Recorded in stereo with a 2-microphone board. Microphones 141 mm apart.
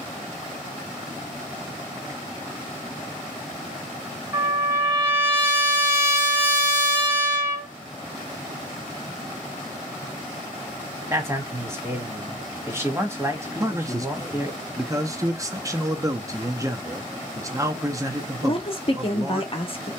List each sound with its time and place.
4.3 s a trumpet: 20° right (ahead or behind), 2 m
11.1 s a man speaking: 15° right (ahead or behind), 1.1 m
13.6 s a man speaking: 25° right (ahead or behind), 0.6 m
18.4 s a woman speaking: 40° left (ahead or behind), 1.0 m